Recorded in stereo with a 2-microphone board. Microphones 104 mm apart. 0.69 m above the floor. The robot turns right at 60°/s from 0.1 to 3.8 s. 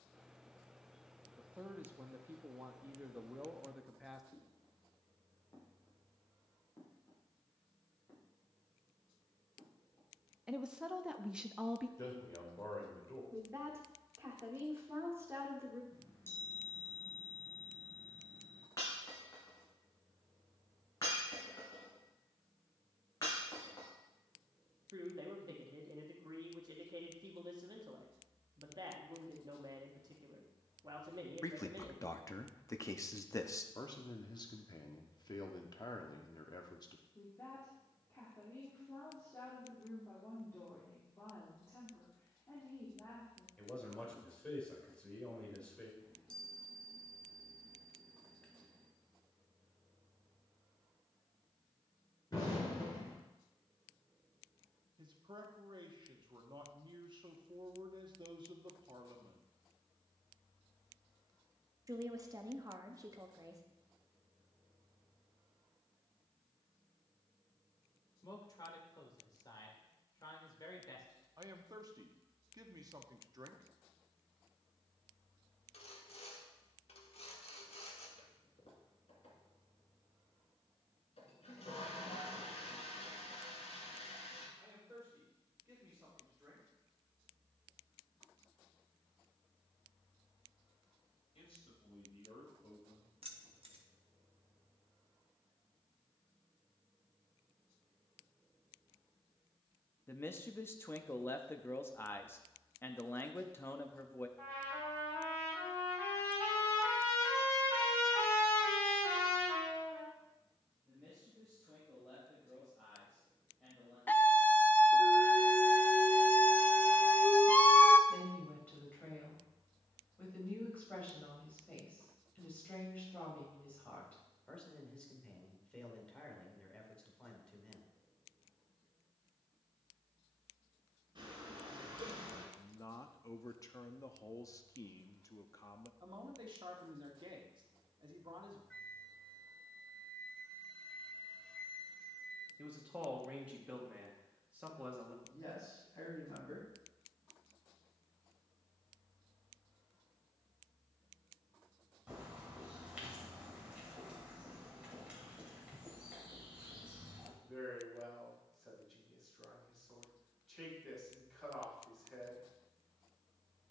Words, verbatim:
The third is when the people want either the will or the capacity. And it was settled that we should all be... Just me, I'm barring the door. With that, Catherine flounced out of the room. True, they were bigoted in a degree which indicated feebleness of intellect, but that wounded no man in particular. While to me, briefly put, Doctor, the case is this. Arson and his companion failed entirely in their efforts to... With that, Catherine flounced out of the room by one door in a violent temper, and he laughing. It wasn't much of his face I could see, only his face. His preparations were not near so forward as those of the Parliament. Julia was studying hard, she told Grace. Smoke trotted close at his side, trying his very best. I am thirsty. Give me something to drink. I am thirsty. Give me something to drink. Instantly the earth opened. The mischievous twinkle left the girl's eyes, and the languid tone of her voice. The mischievous twinkle left the girl's eyes, and the languid. Then he went to the trail, with a new expression on his face and a strange throbbing in his heart. Arson and his companion failed entirely in their efforts to find the two men. Not overturn the whole scheme to accommodate. A moment they sharpened their gaze as he brought his. He was a tall, rangy-built man, supple as a. Yes, I remember. Very well, said the genius, drawing his sword. Take this and cut off his head.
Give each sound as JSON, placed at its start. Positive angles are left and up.
{"t": 1.4, "sound": "a man speaking", "side_deg": -10, "distance_m": 0.7}
{"t": 4.3, "sound": "footsteps", "side_deg": 35, "distance_m": 3.5}
{"t": 10.5, "sound": "a woman speaking", "side_deg": -10, "distance_m": 0.5}
{"t": 12.0, "sound": "a man speaking", "side_deg": 30, "distance_m": 2.5}
{"t": 13.3, "sound": "a woman speaking", "side_deg": -25, "distance_m": 1.4}
{"t": 15.9, "sound": "a chime", "side_deg": 25, "distance_m": 2.5}
{"t": 18.8, "sound": "breaking glass", "side_deg": 35, "distance_m": 4.0}
{"t": 24.9, "sound": "a man speaking", "side_deg": -40, "distance_m": 1.5}
{"t": 31.4, "sound": "a man speaking", "side_deg": 30, "distance_m": 0.7}
{"t": 33.8, "sound": "a man speaking", "side_deg": 40, "distance_m": 1.0}
{"t": 37.1, "sound": "a woman speaking", "side_deg": 30, "distance_m": 2.0}
{"t": 43.6, "sound": "a man speaking", "side_deg": 10, "distance_m": 2.5}
{"t": 46.0, "sound": "a chime", "side_deg": 10, "distance_m": 1.4}
{"t": 52.3, "sound": "an explosion", "side_deg": 40, "distance_m": 4.0}
{"t": 55.0, "sound": "a man speaking", "side_deg": -45, "distance_m": 1.2}
{"t": 61.9, "sound": "a woman speaking", "side_deg": -35, "distance_m": 0.9}
{"t": 68.2, "sound": "a man speaking", "side_deg": 40, "distance_m": 1.7}
{"t": 71.4, "sound": "a man speaking", "side_deg": -40, "distance_m": 0.8}
{"t": 75.7, "sound": "sawing", "side_deg": 75, "distance_m": 1.1}
{"t": 78.2, "sound": "a toilet flushing", "side_deg": 80, "distance_m": 2.0}
{"t": 84.6, "sound": "a man speaking", "side_deg": -15, "distance_m": 3.0}
{"t": 91.3, "sound": "a man speaking", "side_deg": 65, "distance_m": 3.0}
{"t": 93.2, "sound": "keys jangling", "side_deg": -65, "distance_m": 0.9}
{"t": 100.1, "sound": "a man speaking", "side_deg": 25, "distance_m": 0.6}
{"t": 104.4, "sound": "a trumpet", "side_deg": 20, "distance_m": 4.0}
{"t": 110.9, "sound": "a man speaking", "side_deg": 5, "distance_m": 4.0}
{"t": 114.1, "sound": "a scream", "side_deg": 20, "distance_m": 0.5}
{"t": 118.1, "sound": "a woman speaking", "side_deg": 15, "distance_m": 3.5}
{"t": 124.5, "sound": "a man speaking", "side_deg": 10, "distance_m": 1.8}
{"t": 131.2, "sound": "breathing", "side_deg": -45, "distance_m": 2.5}
{"t": 132.6, "sound": "a man speaking", "side_deg": 30, "distance_m": 0.6}
{"t": 136.0, "sound": "a man speaking", "side_deg": -50, "distance_m": 1.2}
{"t": 138.7, "sound": "a flute", "side_deg": 10, "distance_m": 0.8}
{"t": 142.6, "sound": "a man speaking", "side_deg": -15, "distance_m": 1.1}
{"t": 145.2, "sound": "a man speaking", "side_deg": 35, "distance_m": 4.0}
{"t": 152.1, "sound": "a bird", "side_deg": -10, "distance_m": 2.5}
{"t": 157.4, "sound": "a man speaking", "side_deg": 0, "distance_m": 4.0}